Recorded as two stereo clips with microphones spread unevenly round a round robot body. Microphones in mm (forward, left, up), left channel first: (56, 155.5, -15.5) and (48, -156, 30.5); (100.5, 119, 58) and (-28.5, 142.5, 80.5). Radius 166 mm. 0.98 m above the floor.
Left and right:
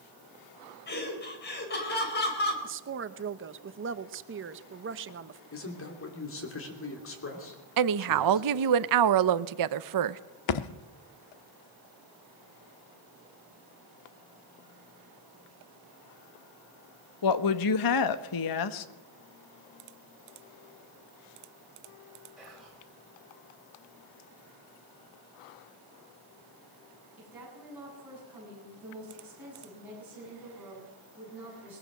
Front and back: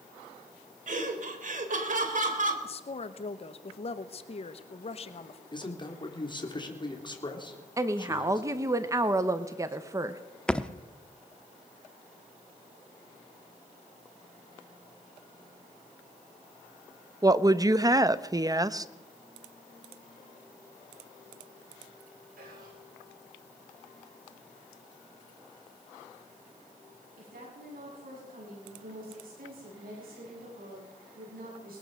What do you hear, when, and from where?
0.9 s laughter: 150° left, 3.5 m
2.6 s a woman speaking: 40° right, 1.0 m
5.5 s a man speaking: 45° left, 3 m
7.8 s a woman speaking: 115° right, 0.7 m
10.5 s a thud: 80° left, 0.8 m
17.2 s a woman speaking: 100° left, 1.1 m
22.4 s whispering: straight behind, 6 m
27.2 s a woman speaking: 175° right, 9.5 m